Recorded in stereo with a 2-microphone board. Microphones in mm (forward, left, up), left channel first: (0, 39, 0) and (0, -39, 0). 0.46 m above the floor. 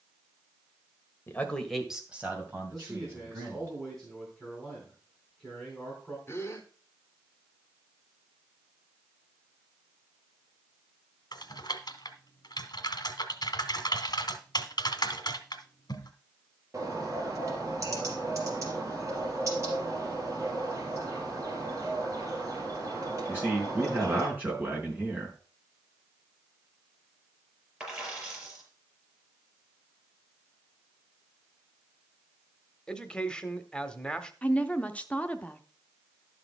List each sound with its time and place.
1.3 s a man speaking: 30° left (ahead or behind), 1.5 m; by 3.7 s 40° right (ahead or behind), 4 m
2.7 s a man speaking: 5° right (ahead or behind), 4 m
6.3 s a gasp: 30° left (ahead or behind), 1.5 m
11.3 s typing on a keyboard: 60° left (ahead or behind), 1.2 m
16.7 s a bird: 40° right (ahead or behind), 3.5 m
23.3 s a man speaking: 25° right (ahead or behind), 4.5 m
27.8 s a dropped coin: 10° right (ahead or behind), 5 m
32.9 s a man speaking: 10° left (ahead or behind), 1.0 m
34.4 s a woman speaking: 20° left (ahead or behind), 0.7 m